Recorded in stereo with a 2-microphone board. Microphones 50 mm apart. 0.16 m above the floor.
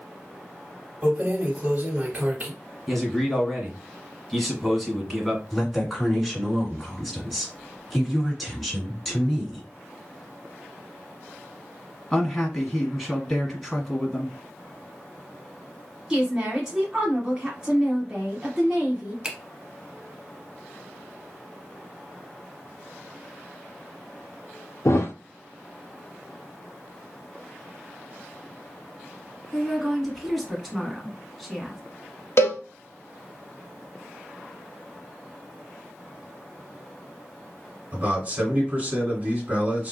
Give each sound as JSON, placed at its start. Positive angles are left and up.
{"t": 1.0, "sound": "keys jangling", "side_deg": -35, "distance_m": 1.8}
{"t": 2.9, "sound": "a man speaking", "side_deg": 0, "distance_m": 1.3}
{"t": 5.5, "sound": "a woman speaking", "side_deg": 0, "distance_m": 1.5}
{"t": 12.1, "sound": "a man speaking", "side_deg": 5, "distance_m": 1.2}
{"t": 16.1, "sound": "a woman speaking", "side_deg": -15, "distance_m": 1.0}
{"t": 19.2, "sound": "a finger snap", "side_deg": -20, "distance_m": 0.9}
{"t": 24.9, "sound": "a thud", "side_deg": 75, "distance_m": 0.5}
{"t": 29.5, "sound": "a woman speaking", "side_deg": 0, "distance_m": 1.2}
{"t": 32.4, "sound": "a cowbell", "side_deg": 60, "distance_m": 1.0}
{"t": 37.9, "sound": "a man speaking", "side_deg": -35, "distance_m": 1.9}